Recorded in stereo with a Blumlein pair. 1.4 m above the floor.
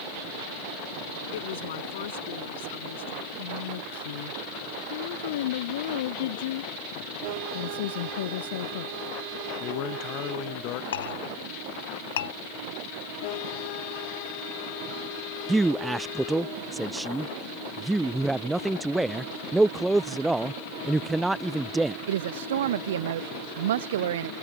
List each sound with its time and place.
1.3 s a woman speaking: 60° left
3.4 s a woman speaking: 55° left
9.6 s a man speaking: 40° left
10.9 s a clink: 60° left
15.5 s a man speaking: 5° right
22.1 s a woman speaking: 60° right